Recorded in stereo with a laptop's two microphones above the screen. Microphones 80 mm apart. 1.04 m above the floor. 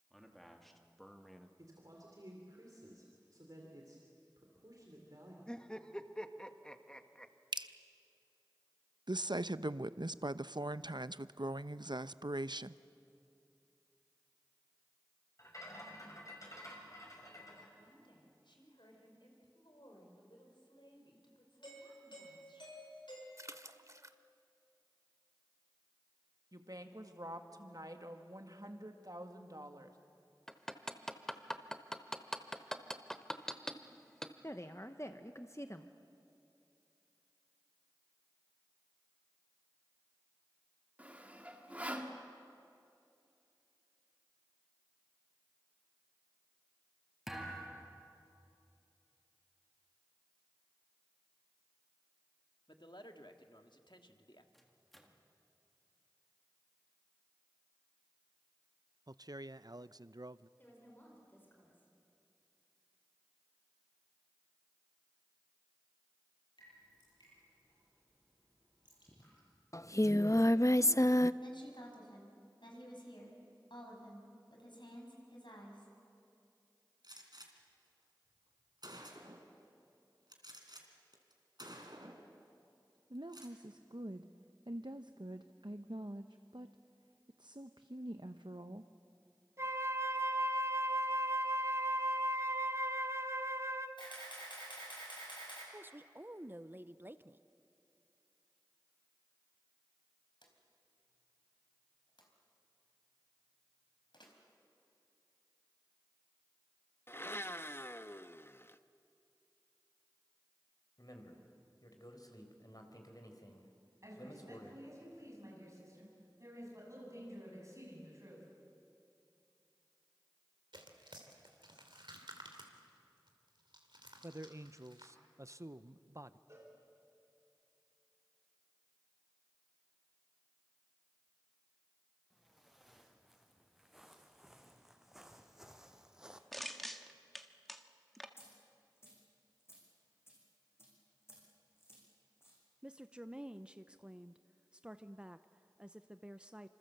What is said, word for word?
Unabashed, burn man. Its quantity increases so that its proportionate value. This sight had been witnessed by the Florentines with growing exasperation. She heard him imploring the little slavey to put some buttons on his shirt. Your bank was robbed tonight of one hundred thousand dollars. There they are. There, you can see them. But the letter directed Norman's attention to the act. Pulcheria Alexandrovna. There is no want of this course. You are my son. Then she thought of him, that he was here, all of him, with his hands, his eyes. The mill house is good, and does good, I acknowledge, but it's so puny after all. Of course, we all know Lady Blakeney. Remember, you're to go to sleep and not think of anything. As respectfully as you please, my dear sister. There is but little danger of exceeding the truth. Whether angels assume body. Mister Germain, she exclaimed, starting back as if the bare sight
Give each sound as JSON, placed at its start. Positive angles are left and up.
{"t": 0.1, "sound": "a man speaking", "side_deg": 5, "distance_m": 2.0}
{"t": 1.6, "sound": "a man speaking", "side_deg": -50, "distance_m": 2.5}
{"t": 5.5, "sound": "laughter", "side_deg": 10, "distance_m": 1.6}
{"t": 7.5, "sound": "dripping", "side_deg": -65, "distance_m": 0.6}
{"t": 9.1, "sound": "a woman speaking", "side_deg": -65, "distance_m": 0.6}
{"t": 15.4, "sound": "a rattle", "side_deg": 45, "distance_m": 6.0}
{"t": 17.8, "sound": "a woman speaking", "side_deg": 85, "distance_m": 5.0}
{"t": 21.6, "sound": "a doorbell", "side_deg": 75, "distance_m": 6.5}
{"t": 23.4, "sound": "a splash", "side_deg": -45, "distance_m": 0.9}
{"t": 26.5, "sound": "a woman speaking", "side_deg": -50, "distance_m": 2.0}
{"t": 30.5, "sound": "hammering", "side_deg": 5, "distance_m": 0.8}
{"t": 34.4, "sound": "a woman speaking", "side_deg": 40, "distance_m": 0.7}
{"t": 41.0, "sound": "sawing", "side_deg": -20, "distance_m": 1.5}
{"t": 47.3, "sound": "a thud", "side_deg": -5, "distance_m": 4.0}
{"t": 52.7, "sound": "a man speaking", "side_deg": 75, "distance_m": 1.7}
{"t": 54.5, "sound": "a microwave", "side_deg": 0, "distance_m": 1.5}
{"t": 59.1, "sound": "a man speaking", "side_deg": -55, "distance_m": 0.5}
{"t": 60.6, "sound": "a woman speaking", "side_deg": 25, "distance_m": 4.5}
{"t": 66.6, "sound": "dripping", "side_deg": 70, "distance_m": 9.5}
{"t": 69.7, "sound": "singing", "side_deg": 40, "distance_m": 0.5}
{"t": 71.4, "sound": "a woman speaking", "side_deg": 75, "distance_m": 6.0}
{"t": 77.0, "sound": "a gunshot", "side_deg": -60, "distance_m": 3.0}
{"t": 83.1, "sound": "a woman speaking", "side_deg": -70, "distance_m": 0.7}
{"t": 89.6, "sound": "a flute", "side_deg": -40, "distance_m": 1.2}
{"t": 94.0, "sound": "a camera shutter", "side_deg": 85, "distance_m": 8.5}
{"t": 95.7, "sound": "a woman speaking", "side_deg": -25, "distance_m": 0.6}
{"t": 100.4, "sound": "a drawer", "side_deg": 75, "distance_m": 4.0}
{"t": 107.1, "sound": "a blender", "side_deg": 30, "distance_m": 0.8}
{"t": 111.0, "sound": "a man speaking", "side_deg": 55, "distance_m": 4.0}
{"t": 114.0, "sound": "a woman speaking", "side_deg": -40, "distance_m": 6.5}
{"t": 120.7, "sound": "tearing paper", "side_deg": -80, "distance_m": 3.0}
{"t": 124.2, "sound": "a man speaking", "side_deg": -40, "distance_m": 0.6}
{"t": 126.5, "sound": "a cowbell", "side_deg": -40, "distance_m": 3.5}
{"t": 132.3, "sound": "footsteps", "side_deg": 0, "distance_m": 5.0}
{"t": 136.5, "sound": "crushing", "side_deg": 0, "distance_m": 1.6}
{"t": 138.4, "sound": "a dropped coin", "side_deg": 30, "distance_m": 5.0}
{"t": 142.8, "sound": "a woman speaking", "side_deg": -10, "distance_m": 0.6}